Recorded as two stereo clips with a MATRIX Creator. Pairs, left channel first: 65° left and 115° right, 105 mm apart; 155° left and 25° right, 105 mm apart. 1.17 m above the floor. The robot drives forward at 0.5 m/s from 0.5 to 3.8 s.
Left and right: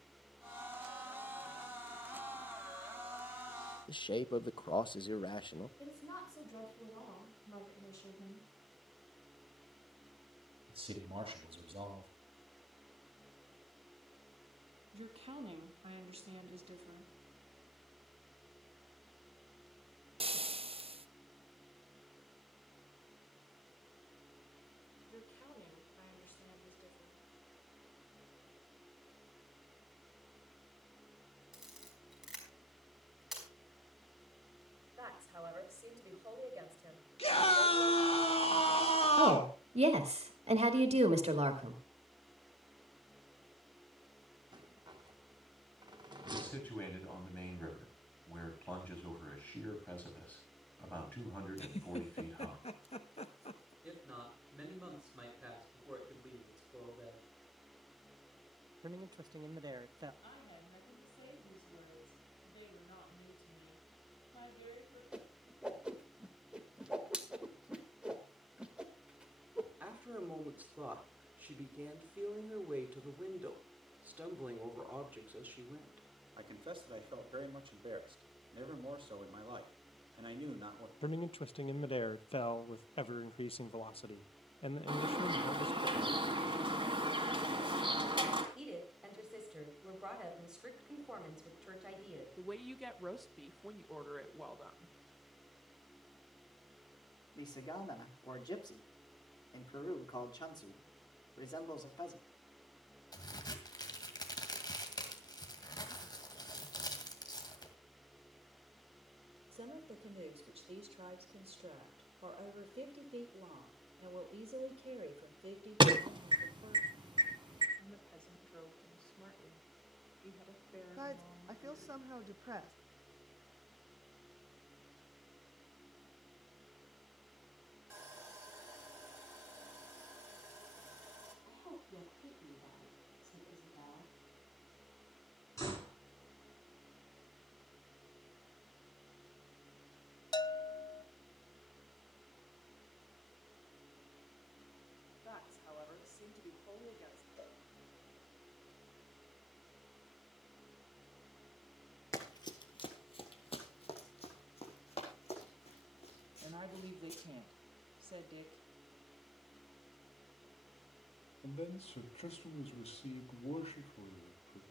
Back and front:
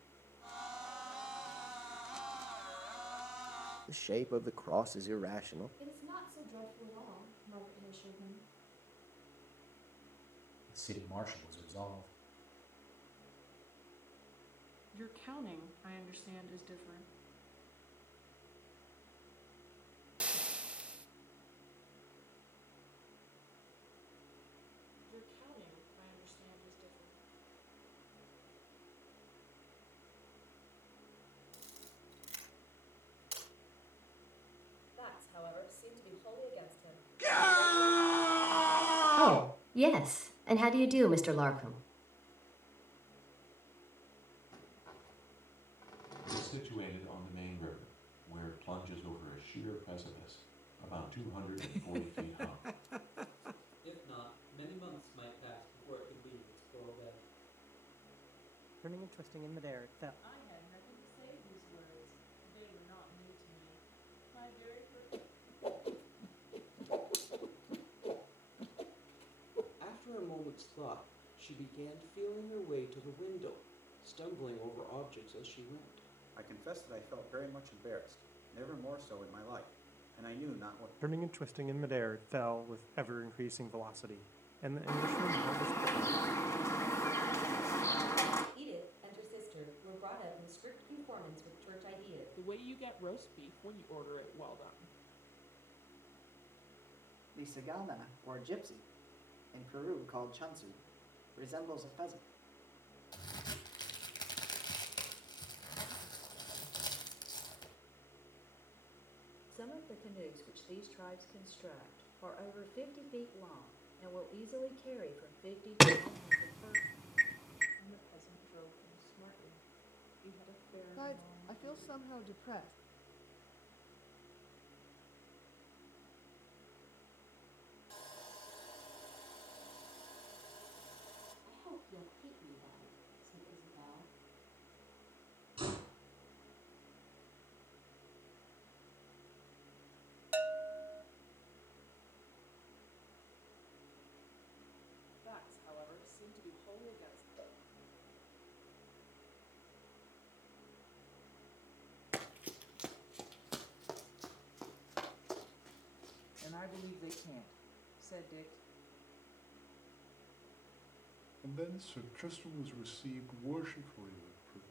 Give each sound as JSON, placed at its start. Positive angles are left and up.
{"t": 3.9, "sound": "a man speaking", "azimuth_deg": 35, "distance_m": 0.5}
{"t": 5.8, "sound": "a woman speaking", "azimuth_deg": 10, "distance_m": 7.0}
{"t": 10.7, "sound": "a man speaking", "azimuth_deg": -140, "distance_m": 2.5}
{"t": 14.9, "sound": "a woman speaking", "azimuth_deg": -95, "distance_m": 2.5}
{"t": 20.2, "sound": "frying", "azimuth_deg": -100, "distance_m": 0.6}
{"t": 25.1, "sound": "a woman speaking", "azimuth_deg": -5, "distance_m": 4.0}
{"t": 31.5, "sound": "a camera shutter", "azimuth_deg": -25, "distance_m": 5.0}
{"t": 35.0, "sound": "a woman speaking", "azimuth_deg": -175, "distance_m": 4.0}
{"t": 37.2, "sound": "a scream", "azimuth_deg": 90, "distance_m": 2.0}
{"t": 39.2, "sound": "a woman speaking", "azimuth_deg": -110, "distance_m": 2.0}
{"t": 44.5, "sound": "a rattle", "azimuth_deg": -155, "distance_m": 1.3}
{"t": 46.2, "sound": "a man speaking", "azimuth_deg": 140, "distance_m": 6.5}
{"t": 51.6, "sound": "a giggle", "azimuth_deg": 65, "distance_m": 1.0}
{"t": 53.8, "sound": "a man speaking", "azimuth_deg": 165, "distance_m": 6.5}
{"t": 58.8, "sound": "a man speaking", "azimuth_deg": -75, "distance_m": 0.8}
{"t": 60.2, "sound": "a woman speaking", "azimuth_deg": 110, "distance_m": 8.5}
{"t": 65.1, "sound": "a whoosh", "azimuth_deg": 165, "distance_m": 1.8}
{"t": 69.8, "sound": "a woman speaking", "azimuth_deg": 175, "distance_m": 3.0}
{"t": 76.4, "sound": "a man speaking", "azimuth_deg": -75, "distance_m": 2.5}
{"t": 81.0, "sound": "a man speaking", "azimuth_deg": 45, "distance_m": 0.7}
{"t": 84.9, "sound": "a bird", "azimuth_deg": -145, "distance_m": 2.0}
{"t": 88.5, "sound": "a woman speaking", "azimuth_deg": -30, "distance_m": 4.0}
{"t": 92.4, "sound": "a woman speaking", "azimuth_deg": 155, "distance_m": 1.2}
{"t": 97.3, "sound": "a man speaking", "azimuth_deg": 20, "distance_m": 2.5}
{"t": 103.1, "sound": "a crack", "azimuth_deg": 115, "distance_m": 2.0}
{"t": 109.5, "sound": "a woman speaking", "azimuth_deg": -130, "distance_m": 2.0}
{"t": 115.8, "sound": "an alarm", "azimuth_deg": -110, "distance_m": 1.4}
{"t": 117.8, "sound": "a woman speaking", "azimuth_deg": 150, "distance_m": 3.0}
{"t": 121.0, "sound": "a woman speaking", "azimuth_deg": -170, "distance_m": 1.0}
{"t": 127.9, "sound": "sawing", "azimuth_deg": 180, "distance_m": 4.0}
{"t": 131.4, "sound": "a woman speaking", "azimuth_deg": 15, "distance_m": 7.5}
{"t": 135.6, "sound": "a door slam", "azimuth_deg": 5, "distance_m": 9.0}
{"t": 140.3, "sound": "a bell", "azimuth_deg": 45, "distance_m": 0.6}
{"t": 145.2, "sound": "a woman speaking", "azimuth_deg": 125, "distance_m": 2.5}
{"t": 147.4, "sound": "a cowbell", "azimuth_deg": 125, "distance_m": 9.5}
{"t": 152.1, "sound": "running footsteps", "azimuth_deg": 35, "distance_m": 1.4}
{"t": 156.4, "sound": "a woman speaking", "azimuth_deg": -145, "distance_m": 1.8}
{"t": 161.4, "sound": "a man speaking", "azimuth_deg": 65, "distance_m": 2.5}